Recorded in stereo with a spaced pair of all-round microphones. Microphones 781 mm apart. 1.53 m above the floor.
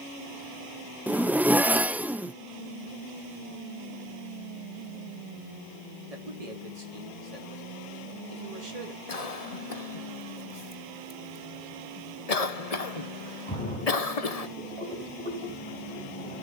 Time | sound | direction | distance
1.1 | a zipper | centre (ahead or behind) | 0.5 m
6.1 | a man speaking | 50° right (ahead or behind) | 3 m
9.1 | a cough | 50° left (ahead or behind) | 1.2 m
13.5 | a splash | 10° left (ahead or behind) | 5 m